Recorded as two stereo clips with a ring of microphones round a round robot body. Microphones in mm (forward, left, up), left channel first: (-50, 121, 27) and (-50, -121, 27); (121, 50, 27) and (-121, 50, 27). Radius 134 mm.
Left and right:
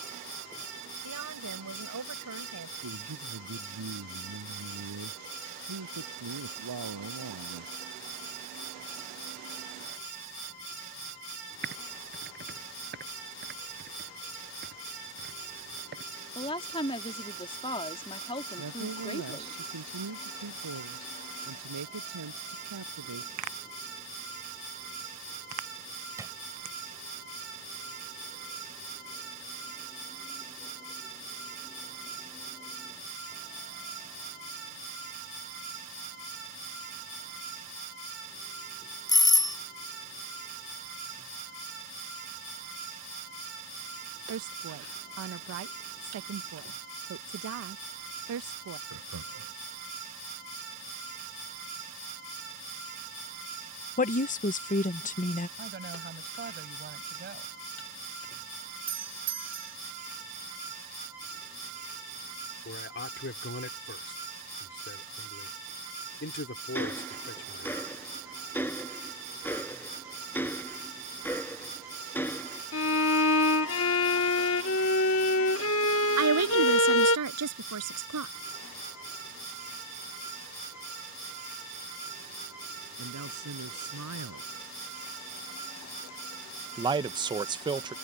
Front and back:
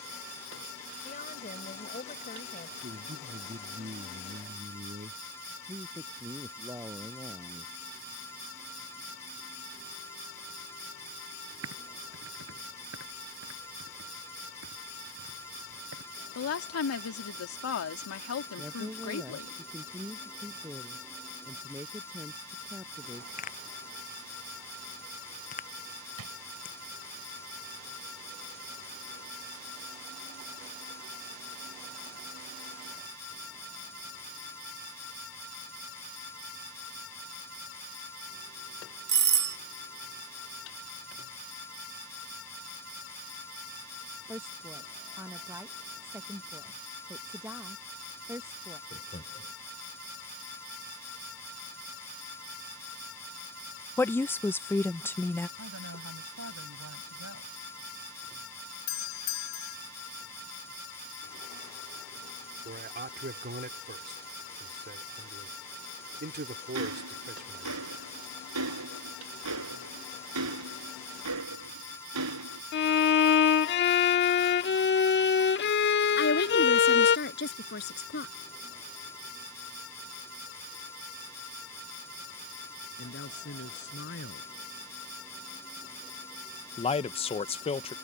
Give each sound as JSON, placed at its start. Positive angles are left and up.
{"t": 1.0, "sound": "a woman speaking", "azimuth_deg": -65}
{"t": 2.8, "sound": "a man speaking", "azimuth_deg": -110}
{"t": 5.7, "sound": "a man speaking", "azimuth_deg": -100}
{"t": 11.6, "sound": "typing on a keyboard", "azimuth_deg": -135}
{"t": 16.4, "sound": "a woman speaking", "azimuth_deg": 20}
{"t": 18.6, "sound": "a woman speaking", "azimuth_deg": -100}
{"t": 23.4, "sound": "a pop", "azimuth_deg": -60}
{"t": 26.2, "sound": "a drawer", "azimuth_deg": -165}
{"t": 39.1, "sound": "a doorbell", "azimuth_deg": 160}
{"t": 44.3, "sound": "a woman speaking", "azimuth_deg": -100}
{"t": 48.9, "sound": "laughter", "azimuth_deg": -65}
{"t": 54.0, "sound": "a woman speaking", "azimuth_deg": 75}
{"t": 55.6, "sound": "a woman speaking", "azimuth_deg": -140}
{"t": 58.9, "sound": "a doorbell", "azimuth_deg": -20}
{"t": 62.6, "sound": "a man speaking", "azimuth_deg": 130}
{"t": 66.7, "sound": "ticking", "azimuth_deg": 170}
{"t": 72.7, "sound": "a violin", "azimuth_deg": 45}
{"t": 76.2, "sound": "a woman speaking", "azimuth_deg": -55}
{"t": 83.0, "sound": "a woman speaking", "azimuth_deg": -50}
{"t": 86.8, "sound": "a man speaking", "azimuth_deg": -35}